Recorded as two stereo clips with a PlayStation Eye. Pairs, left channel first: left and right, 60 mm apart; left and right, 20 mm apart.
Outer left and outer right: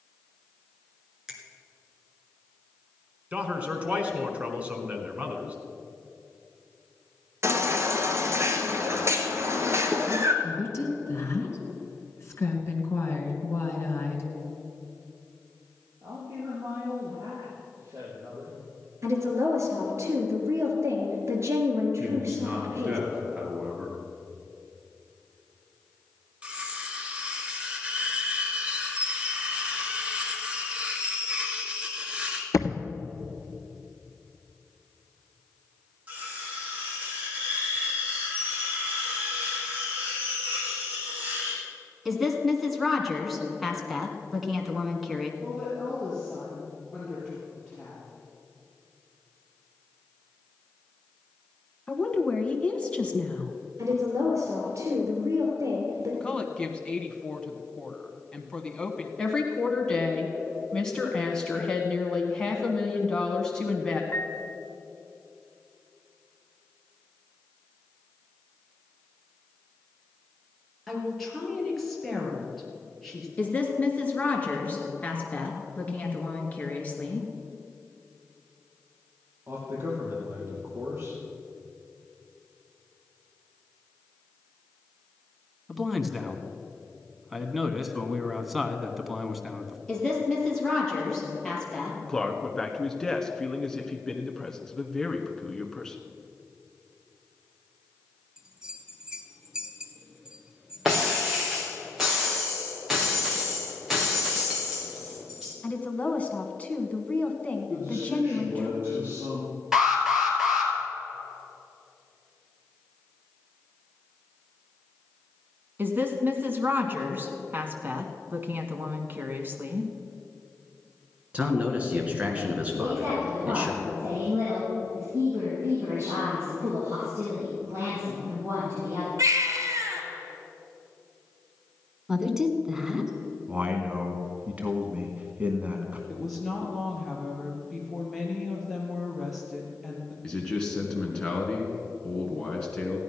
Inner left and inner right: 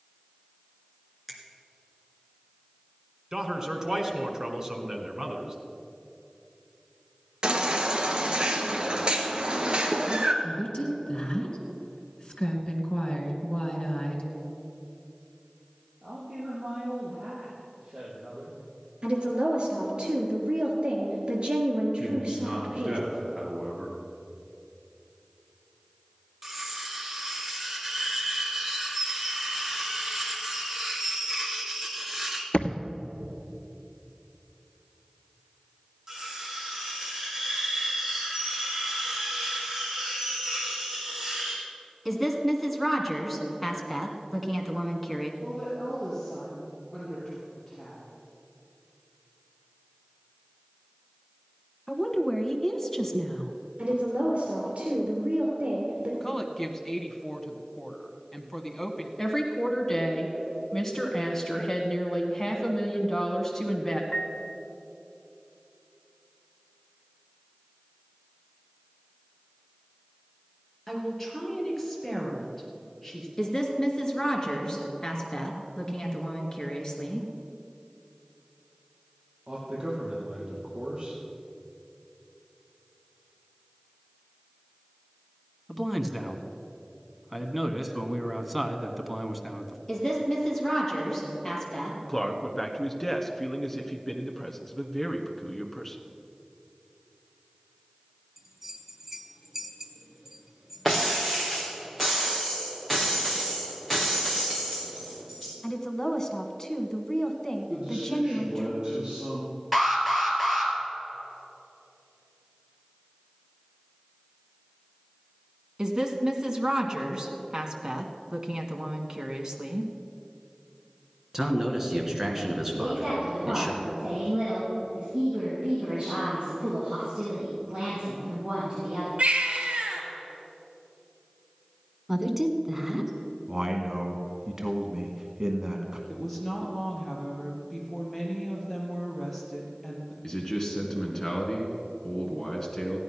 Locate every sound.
1.3 s a finger snap: 10° right (ahead or behind), 2 m
3.3 s a man speaking: 25° right (ahead or behind), 1.5 m
7.4 s a baby crying: 50° right (ahead or behind), 1.5 m
10.4 s a woman speaking: 50° left (ahead or behind), 2.0 m
16.0 s a man speaking: 45° right (ahead or behind), 4.5 m
19.0 s a woman speaking: 50° right (ahead or behind), 3 m
22.0 s a man speaking: 15° right (ahead or behind), 3.5 m
26.4 s cutlery clinking: 15° right (ahead or behind), 1.5 m
32.5 s a thud: 75° left (ahead or behind), 1.1 m
36.1 s cutlery clinking: 25° right (ahead or behind), 4 m
42.0 s a woman speaking: centre (ahead or behind), 1.9 m
45.4 s a woman speaking: 10° left (ahead or behind), 4.5 m
51.9 s a woman speaking: 20° left (ahead or behind), 1.2 m
53.8 s a woman speaking: 65° right (ahead or behind), 2.5 m
56.2 s a woman speaking: 15° left (ahead or behind), 1.2 m
59.2 s a woman speaking: 15° left (ahead or behind), 1.2 m
64.1 s a piano: 70° left (ahead or behind), 1.4 m
70.9 s a woman speaking: 5° left (ahead or behind), 3.5 m
73.4 s a woman speaking: 25° left (ahead or behind), 2.5 m
79.5 s a man speaking: 35° right (ahead or behind), 4.5 m
85.7 s a man speaking: centre (ahead or behind), 1.1 m
89.9 s a woman speaking: 10° left (ahead or behind), 4.5 m
92.1 s a man speaking: 10° left (ahead or behind), 1.5 m
98.4 s a bell: 10° right (ahead or behind), 1.3 m
100.8 s breaking glass: 5° right (ahead or behind), 4 m
105.6 s a woman speaking: 25° left (ahead or behind), 1.3 m
107.7 s a man speaking: 35° right (ahead or behind), 4.5 m
109.7 s an alarm: 5° right (ahead or behind), 2.5 m
115.8 s a woman speaking: 35° right (ahead or behind), 1.5 m
121.3 s a man speaking: 20° right (ahead or behind), 2 m
122.7 s a woman speaking: 45° right (ahead or behind), 6 m
129.2 s a baby crying: 65° right (ahead or behind), 1.7 m
132.1 s a woman speaking: 10° right (ahead or behind), 1.4 m
133.5 s a man speaking: 25° right (ahead or behind), 1.1 m
136.1 s a woman speaking: centre (ahead or behind), 3.5 m
140.2 s a man speaking: 15° left (ahead or behind), 2.0 m